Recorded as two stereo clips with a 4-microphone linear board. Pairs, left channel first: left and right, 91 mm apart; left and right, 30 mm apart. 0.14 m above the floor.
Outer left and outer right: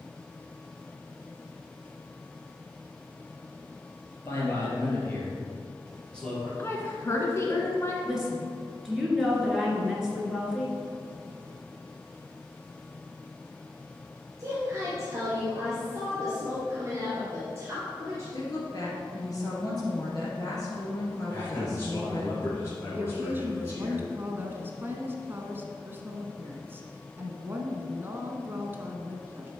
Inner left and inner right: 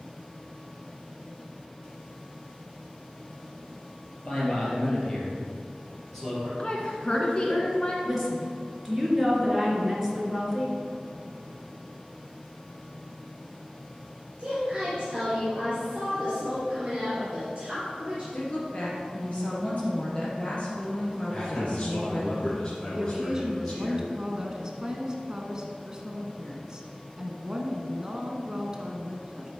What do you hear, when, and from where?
4.2 s a man speaking: 35° left (ahead or behind), 3 m; by 6.5 s 5° left (ahead or behind), 3.5 m
6.6 s a woman speaking: 30° left (ahead or behind), 1.3 m
8.1 s a woman speaking: 5° right (ahead or behind), 2.5 m
14.4 s a woman speaking: 35° right (ahead or behind), 3 m
18.3 s a woman speaking: 45° left (ahead or behind), 2.5 m
21.3 s a man speaking: 30° left (ahead or behind), 2.5 m
22.9 s a woman speaking: 25° right (ahead or behind), 1.1 m